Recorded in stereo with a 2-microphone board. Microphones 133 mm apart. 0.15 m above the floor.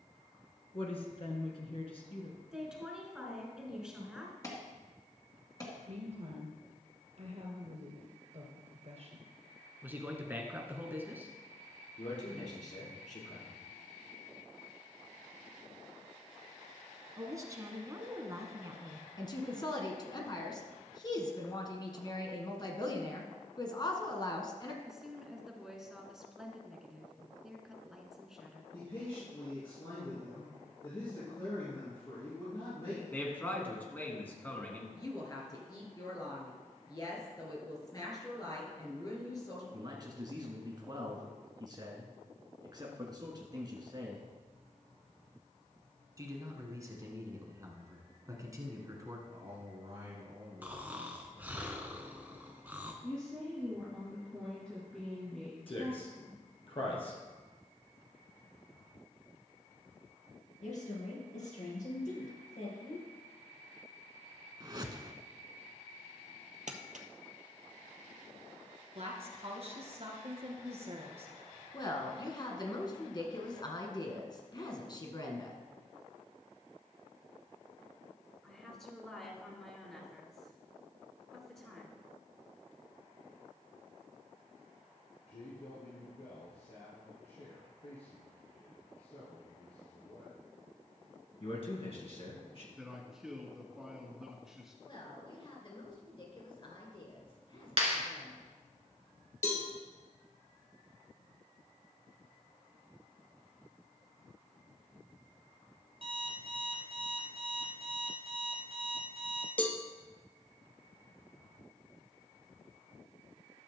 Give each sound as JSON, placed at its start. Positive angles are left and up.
{"t": 0.7, "sound": "a woman speaking", "side_deg": 45, "distance_m": 1.8}
{"t": 2.5, "sound": "a woman speaking", "side_deg": -5, "distance_m": 1.9}
{"t": 4.4, "sound": "an alarm", "side_deg": 25, "distance_m": 2.0}
{"t": 5.9, "sound": "a woman speaking", "side_deg": -55, "distance_m": 2.0}
{"t": 9.8, "sound": "a man speaking", "side_deg": -15, "distance_m": 1.3}
{"t": 12.0, "sound": "a man speaking", "side_deg": 65, "distance_m": 3.0}
{"t": 17.2, "sound": "a woman speaking", "side_deg": -25, "distance_m": 1.1}
{"t": 19.2, "sound": "a woman speaking", "side_deg": 30, "distance_m": 1.3}
{"t": 24.8, "sound": "a woman speaking", "side_deg": -5, "distance_m": 1.4}
{"t": 28.7, "sound": "a man speaking", "side_deg": 40, "distance_m": 3.0}
{"t": 33.1, "sound": "a man speaking", "side_deg": 15, "distance_m": 1.6}
{"t": 35.0, "sound": "a woman speaking", "side_deg": 30, "distance_m": 2.5}
{"t": 39.7, "sound": "a man speaking", "side_deg": -35, "distance_m": 1.4}
{"t": 46.2, "sound": "a man speaking", "side_deg": -25, "distance_m": 1.5}
{"t": 49.3, "sound": "a man speaking", "side_deg": -35, "distance_m": 2.5}
{"t": 50.6, "sound": "snoring", "side_deg": -15, "distance_m": 1.1}
{"t": 53.0, "sound": "a woman speaking", "side_deg": 5, "distance_m": 1.9}
{"t": 55.7, "sound": "a man speaking", "side_deg": 40, "distance_m": 3.0}
{"t": 60.6, "sound": "a woman speaking", "side_deg": 65, "distance_m": 3.5}
{"t": 64.6, "sound": "a whoosh", "side_deg": -30, "distance_m": 0.7}
{"t": 66.7, "sound": "crumpling", "side_deg": -70, "distance_m": 0.8}
{"t": 69.0, "sound": "a woman speaking", "side_deg": -50, "distance_m": 1.8}
{"t": 71.7, "sound": "a woman speaking", "side_deg": 30, "distance_m": 1.4}
{"t": 78.4, "sound": "a woman speaking", "side_deg": 5, "distance_m": 1.5}
{"t": 85.3, "sound": "a man speaking", "side_deg": 50, "distance_m": 2.0}
{"t": 91.4, "sound": "a man speaking", "side_deg": 45, "distance_m": 2.5}
{"t": 92.8, "sound": "a man speaking", "side_deg": 0, "distance_m": 1.2}
{"t": 94.8, "sound": "a woman speaking", "side_deg": 40, "distance_m": 2.5}
{"t": 97.8, "sound": "a clap", "side_deg": -50, "distance_m": 1.7}
{"t": 99.4, "sound": "a cowbell", "side_deg": 65, "distance_m": 1.8}
{"t": 106.0, "sound": "an alarm clock", "side_deg": -45, "distance_m": 1.8}
{"t": 109.6, "sound": "a cowbell", "side_deg": 10, "distance_m": 0.9}